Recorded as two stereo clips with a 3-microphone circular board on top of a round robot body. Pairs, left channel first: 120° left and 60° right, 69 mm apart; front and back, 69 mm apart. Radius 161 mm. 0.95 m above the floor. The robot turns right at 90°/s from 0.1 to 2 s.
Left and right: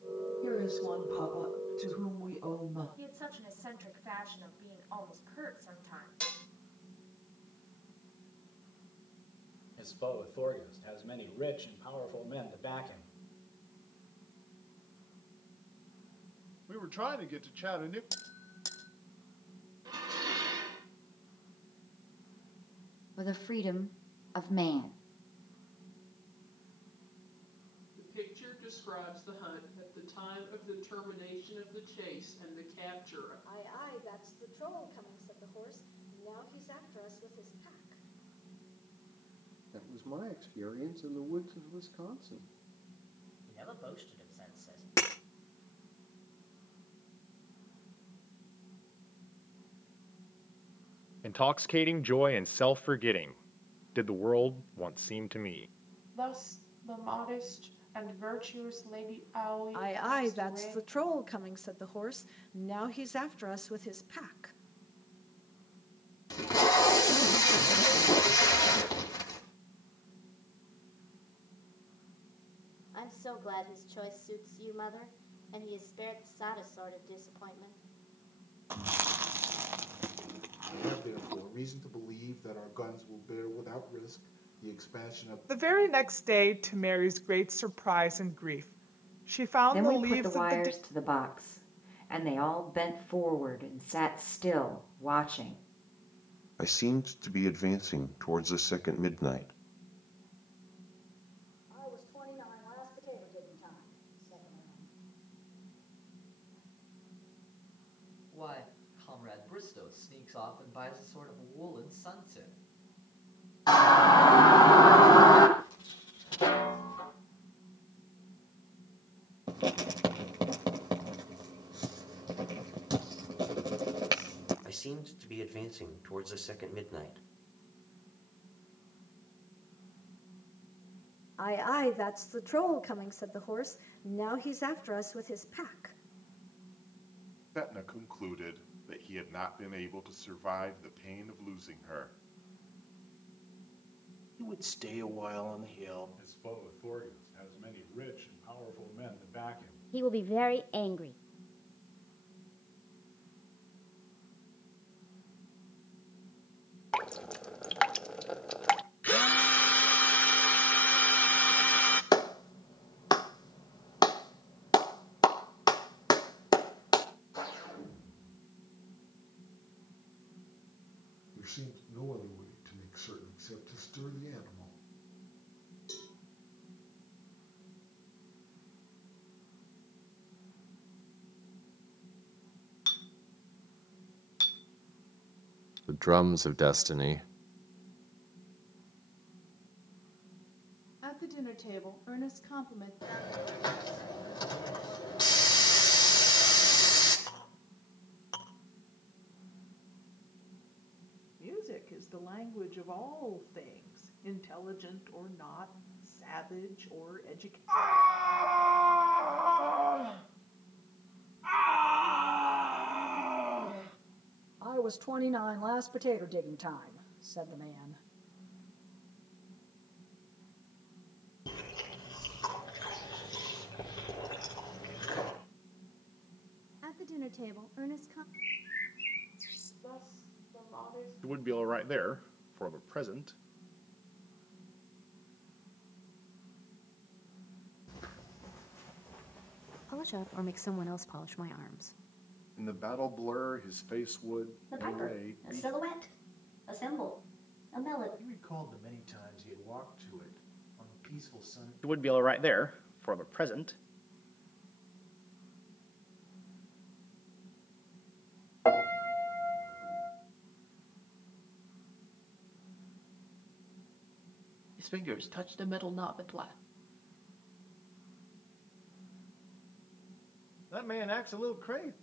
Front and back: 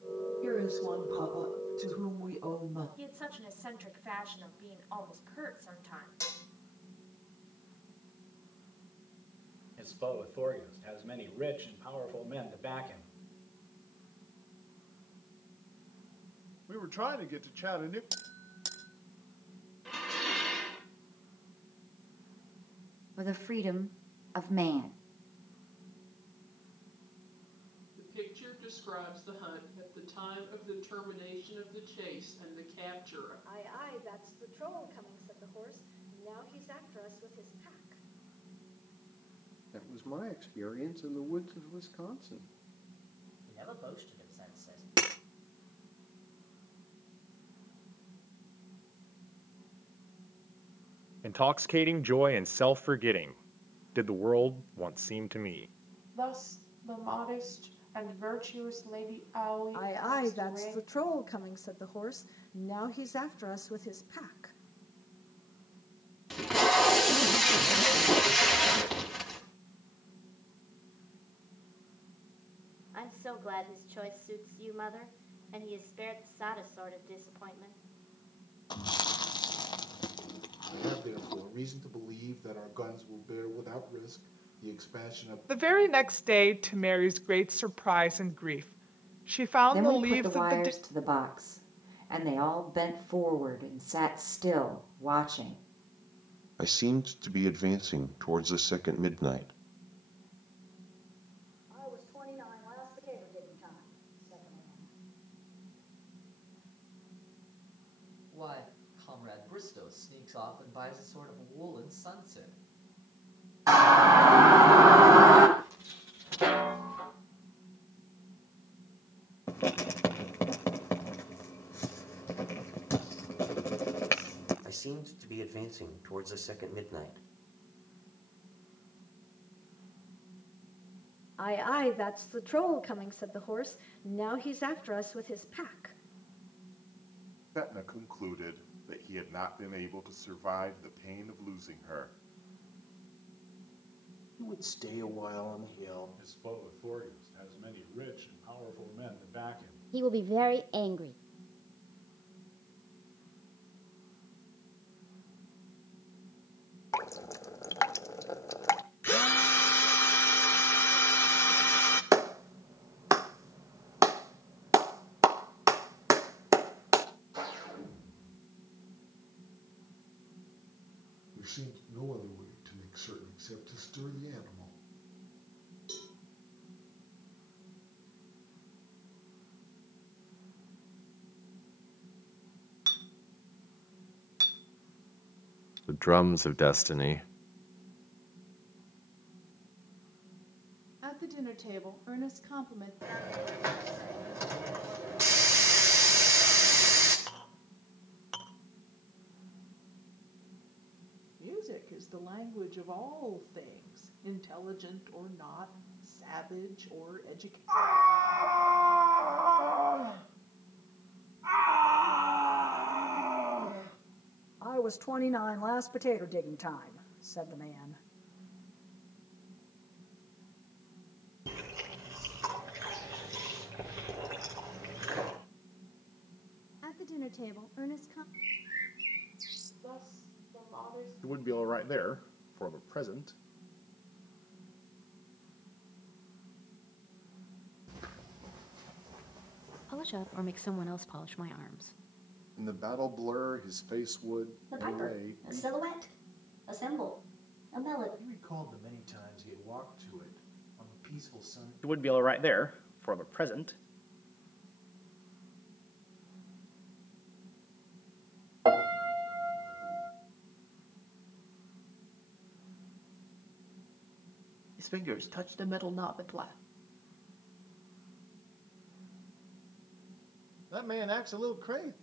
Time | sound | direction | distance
0.4 | a woman speaking | 85° left | 9 m
3.0 | a woman speaking | 115° right | 8.5 m
6.2 | dishes clattering | 45° left | 1.9 m
9.8 | a man speaking | 115° left | 4.5 m
16.7 | a man speaking | 130° right | 1.9 m
18.1 | a bell | 165° left | 2.5 m
19.9 | dishes clattering | 95° right | 3.5 m
23.2 | a woman speaking | 130° left | 2 m
28.0 | a woman speaking | 165° left | 10 m
33.5 | a woman speaking | 115° left | 5 m
39.7 | a man speaking | 85° right | 1.9 m
43.5 | a man speaking | 155° right | 6.5 m
45.0 | breaking glass | 170° left | 2.5 m
51.2 | a man speaking | 165° left | 0.6 m
56.1 | a woman speaking | 140° right | 7.5 m
59.7 | a woman speaking | 35° left | 1.6 m
66.3 | tape being pulled | 90° left | 3.5 m
72.9 | a woman speaking | 115° left | 3 m
78.7 | chewing | straight ahead | 1.0 m
80.7 | a man speaking | 155° left | 3.5 m
85.5 | a woman speaking | 110° right | 1.0 m
89.7 | a woman speaking | 170° right | 2.5 m
96.6 | a man speaking | 165° left | 1.2 m
101.7 | a woman speaking | 120° left | 5.5 m
108.3 | a man speaking | 170° right | 7 m
113.7 | a siren | 140° left | 6 m
115.6 | footsteps | 130° left | 3 m
119.5 | writing | 50° right | 0.8 m
124.7 | a man speaking | 140° right | 3.5 m
131.4 | a woman speaking | 70° left | 2.5 m
137.6 | a man speaking | 145° right | 2 m
144.4 | a man speaking | 30° left | 3 m
146.2 | a man speaking | 175° left | 4.5 m
149.9 | a woman speaking | 175° right | 0.7 m
156.9 | dripping | 40° left | 0.5 m
159.0 | a drill | 55° left | 2 m
162.1 | a clap | 140° left | 1.1 m
167.3 | a whoosh | 155° left | 6.5 m
171.3 | a man speaking | 170° left | 6.5 m
175.9 | a cowbell | 165° left | 8 m
182.9 | a clink | 145° left | 1.2 m
185.9 | a man speaking | 50° right | 0.7 m
191.0 | a woman speaking | 150° left | 3 m
193.0 | a hiss | 125° left | 3.5 m
197.3 | a clink | 90° left | 2.5 m
201.4 | a woman speaking | 175° left | 2.5 m
207.7 | a scream | 145° right | 3 m
214.6 | a woman speaking | 50° right | 1.6 m
221.5 | chewing | 140° left | 6 m
226.8 | a woman speaking | 25° right | 1.3 m
228.3 | a bird | 170° left | 1.3 m
229.8 | a woman speaking | 170° left | 4.5 m
231.2 | a man speaking | 20° left | 0.9 m
237.9 | footsteps | 150° left | 2.5 m
239.9 | a woman speaking | 70° left | 1.1 m
242.6 | a man speaking | 175° right | 2.0 m
244.7 | a woman speaking | 170° right | 8 m
248.2 | a man speaking | 165° right | 7.5 m
251.8 | a man speaking | 55° left | 1.2 m
258.6 | a piano | 175° left | 3 m
264.8 | a woman speaking | 130° right | 1.9 m
270.7 | a man speaking | 175° right | 1.7 m